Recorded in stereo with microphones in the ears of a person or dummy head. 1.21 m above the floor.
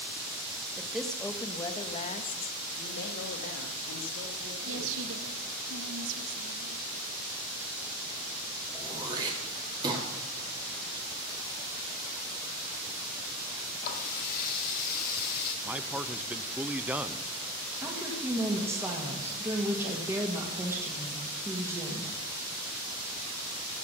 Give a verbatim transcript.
If this open weather lasts, you may go down. Yes, she did. My part has been fully done. After a few moments' silence, during which I dared not question him, he resumed.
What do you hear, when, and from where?
0.8 s a woman speaking: 5° right (ahead or behind), 1.1 m; by 5.0 s 80° left, 2.5 m
4.7 s a woman speaking: 75° right (ahead or behind), 1.4 m
8.7 s throat clearing: 20° right (ahead or behind), 1.8 m
13.8 s a running tap: 50° left (ahead or behind), 1.8 m
15.7 s a man speaking: 5° right (ahead or behind), 0.5 m
17.8 s a woman speaking: 10° right (ahead or behind), 1.9 m